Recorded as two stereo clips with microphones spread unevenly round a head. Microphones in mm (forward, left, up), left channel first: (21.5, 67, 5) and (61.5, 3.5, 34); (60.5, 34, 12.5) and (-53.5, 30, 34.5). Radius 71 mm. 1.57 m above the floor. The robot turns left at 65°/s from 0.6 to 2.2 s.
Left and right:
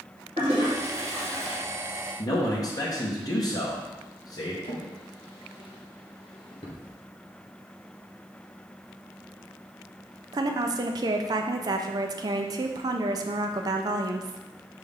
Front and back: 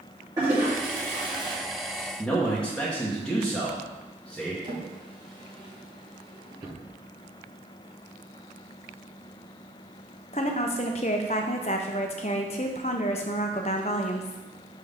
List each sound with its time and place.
0.4 s a toilet flushing: 110° right, 2.5 m; by 1.6 s 170° right, 2.5 m
2.2 s a man speaking: 85° left, 1.3 m
4.6 s a drawer: 150° left, 1.1 m
10.3 s a woman speaking: 50° right, 0.6 m